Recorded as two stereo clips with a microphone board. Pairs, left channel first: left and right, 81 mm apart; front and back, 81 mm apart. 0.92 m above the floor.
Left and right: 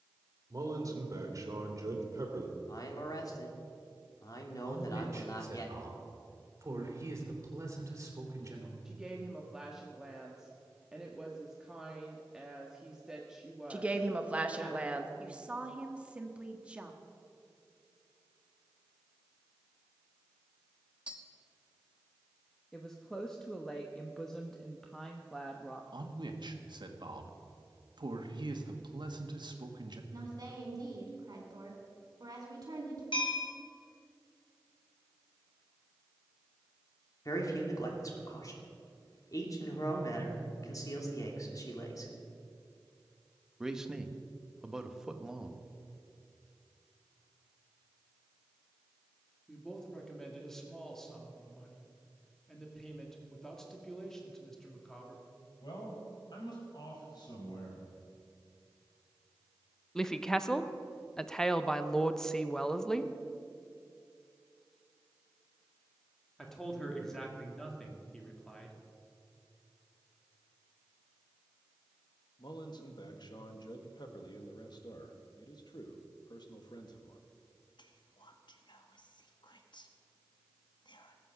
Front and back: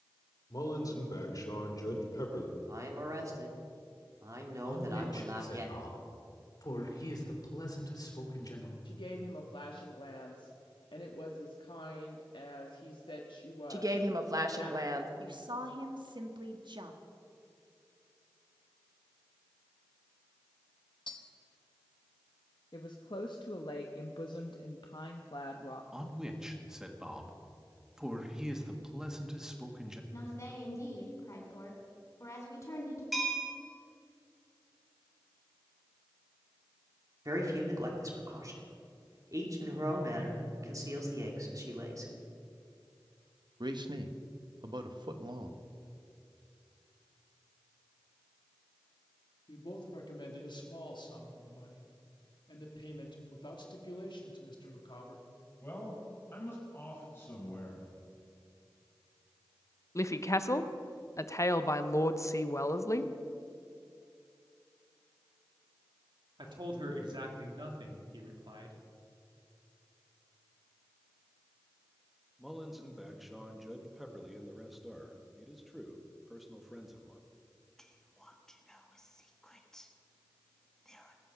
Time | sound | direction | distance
0.5 | a man speaking | 40° right | 2.5 m
2.6 | a man speaking | 135° left | 2.5 m
4.7 | a man speaking | 35° right | 3 m
8.8 | a woman speaking | 5° right | 1.2 m
13.7 | a woman speaking | 160° right | 1.3 m
15.2 | a woman speaking | 165° right | 1.5 m
21.1 | tapping | 15° right | 1.3 m
22.7 | a woman speaking | 10° left | 0.9 m
25.9 | a man speaking | 95° right | 1.5 m
30.1 | a woman speaking | 50° right | 3 m
33.1 | a bell | 90° left | 4 m
37.2 | a man speaking | 135° left | 2.5 m
43.6 | a man speaking | 170° right | 1.1 m
49.5 | a man speaking | 5° left | 2.5 m
55.6 | a man speaking | 60° left | 5 m
60.0 | a woman speaking | 10° left | 0.7 m
66.4 | a man speaking | 175° left | 2.5 m
72.4 | a man speaking | 90° left | 1.5 m
77.8 | whispering | 85° left | 1.3 m